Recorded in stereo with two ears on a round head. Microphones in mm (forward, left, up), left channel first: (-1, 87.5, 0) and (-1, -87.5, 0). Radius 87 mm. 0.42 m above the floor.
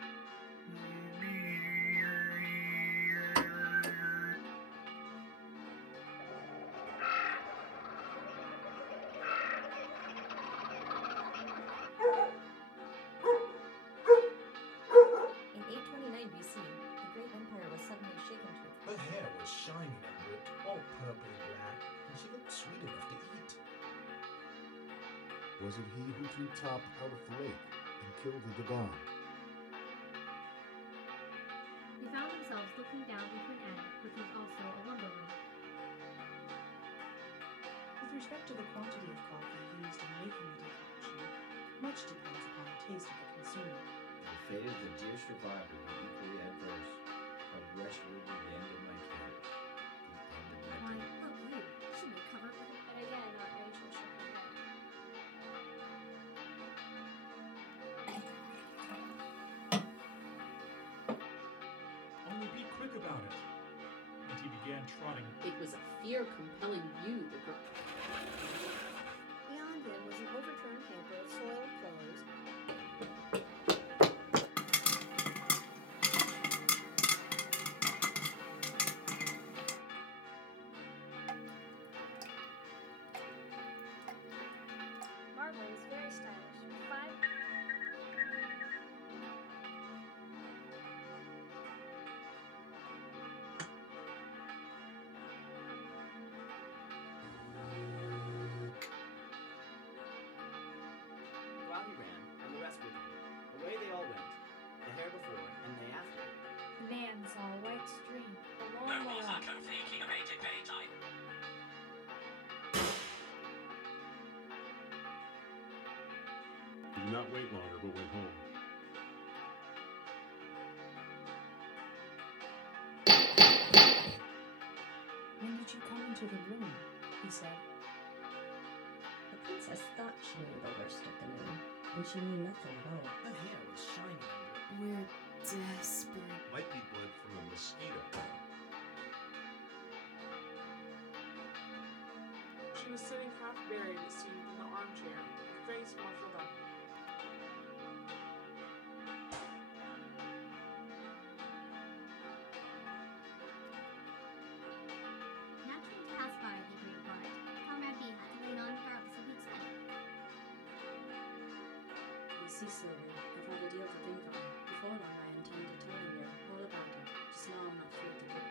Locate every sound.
0.7 s singing: 80° right, 1.8 m
3.4 s a pop: 80° right, 0.9 m
6.2 s a bird: 50° left (ahead or behind), 0.5 m
12.0 s a dog barking: 30° left (ahead or behind), 1.2 m
15.5 s a woman speaking: 10° right (ahead or behind), 1.2 m
18.9 s a man speaking: 15° left (ahead or behind), 1.9 m
25.6 s a man speaking: 25° left (ahead or behind), 0.9 m
32.0 s a woman speaking: 70° right (ahead or behind), 3 m
38.0 s a woman speaking: centre (ahead or behind), 1.1 m
44.2 s a man speaking: 70° right (ahead or behind), 3.5 m
50.8 s a woman speaking: 70° right (ahead or behind), 3 m
52.9 s a woman speaking: 60° right (ahead or behind), 2.5 m
58.1 s a clink: 10° right (ahead or behind), 1.3 m
62.2 s a man speaking: 30° left (ahead or behind), 1.2 m
65.4 s a woman speaking: 25° right (ahead or behind), 1.0 m
67.6 s a squeak: 35° right (ahead or behind), 1.9 m
69.5 s a woman speaking: 20° right (ahead or behind), 0.8 m
72.7 s running footsteps: 70° right (ahead or behind), 2 m; by 74.5 s 60° right (ahead or behind), 1.8 m
74.6 s a pop: 5° left (ahead or behind), 0.9 m
81.3 s dripping: 45° right (ahead or behind), 0.7 m
85.3 s a woman speaking: 20° right (ahead or behind), 0.9 m
87.2 s an alarm: 40° left (ahead or behind), 0.7 m
93.6 s chopping: 70° right (ahead or behind), 3 m
97.2 s a microwave: 25° left (ahead or behind), 0.7 m
98.8 s a finger snap: 60° right (ahead or behind), 2.5 m
101.7 s a man speaking: 15° left (ahead or behind), 1.3 m
106.8 s a woman speaking: 45° right (ahead or behind), 1.8 m
108.9 s whispering: 5° left (ahead or behind), 1.8 m
112.7 s a gunshot: 50° right (ahead or behind), 1.8 m
117.0 s a man speaking: 20° left (ahead or behind), 0.8 m
123.1 s hammering: 20° right (ahead or behind), 0.6 m
125.4 s a woman speaking: 15° right (ahead or behind), 1.4 m
129.3 s a woman speaking: 50° right (ahead or behind), 1.5 m
133.2 s a man speaking: 40° right (ahead or behind), 1.8 m
134.7 s a woman speaking: centre (ahead or behind), 1.1 m
136.5 s a man speaking: 65° right (ahead or behind), 3.5 m
138.1 s a gunshot: 60° right (ahead or behind), 1.6 m
142.7 s a woman speaking: 15° right (ahead or behind), 1.4 m
149.3 s a gunshot: 40° right (ahead or behind), 2 m
155.6 s a woman speaking: 70° right (ahead or behind), 3 m
162.4 s a woman speaking: 65° right (ahead or behind), 3 m